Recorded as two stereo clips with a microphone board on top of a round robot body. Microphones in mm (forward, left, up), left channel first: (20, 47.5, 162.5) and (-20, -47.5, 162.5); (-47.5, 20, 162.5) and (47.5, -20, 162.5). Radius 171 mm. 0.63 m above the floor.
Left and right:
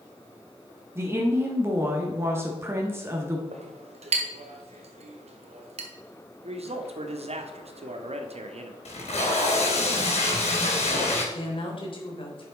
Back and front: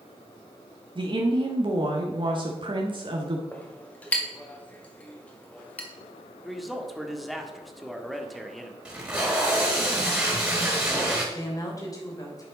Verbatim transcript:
The Indian boy was a prince of the... The results were disastrous to our hereditary enemy. They amounted to about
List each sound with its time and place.
0.9 s a woman speaking: 50° right, 1.7 m
3.5 s a clink: 125° right, 1.6 m
6.4 s a man speaking: 110° right, 1.6 m
8.8 s tape being pulled: 60° left, 4.5 m
11.3 s a woman speaking: 100° left, 3.5 m